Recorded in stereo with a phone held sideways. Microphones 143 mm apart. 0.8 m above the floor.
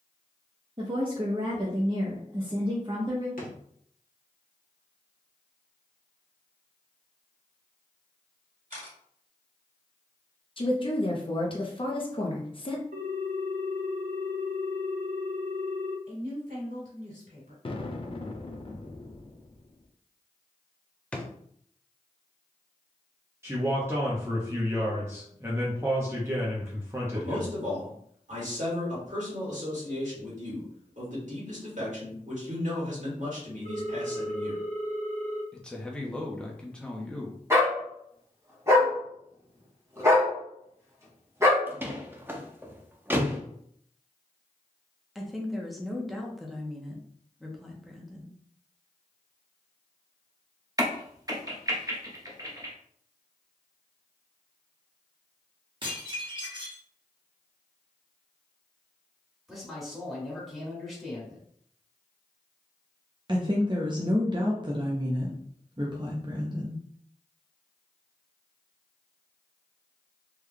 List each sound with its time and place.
0.8 s a woman speaking: 35° right (ahead or behind), 0.8 m
3.4 s a drawer: 80° left, 1.2 m
8.7 s a camera shutter: 65° right (ahead or behind), 2 m
10.6 s a woman speaking: 40° left (ahead or behind), 0.6 m
12.9 s a ringtone: 80° right, 0.6 m
16.1 s a woman speaking: 70° right (ahead or behind), 2 m
17.6 s an explosion: 40° left (ahead or behind), 0.5 m
21.1 s a drawer: 10° left (ahead or behind), 0.5 m
23.4 s a man speaking: 20° right (ahead or behind), 0.7 m
27.1 s a man speaking: 60° right (ahead or behind), 1.8 m
33.6 s a ringtone: 60° right (ahead or behind), 0.9 m
35.5 s a man speaking: 5° left (ahead or behind), 0.8 m
37.5 s a dog barking: 20° right (ahead or behind), 1.4 m
41.7 s a door slam: 15° right (ahead or behind), 0.6 m
45.1 s a woman speaking: centre (ahead or behind), 0.8 m
50.8 s a crack: 25° right (ahead or behind), 0.8 m
55.8 s dishes clattering: 35° right (ahead or behind), 1.4 m
59.5 s a man speaking: centre (ahead or behind), 1.9 m
63.3 s a woman speaking: 30° right (ahead or behind), 0.5 m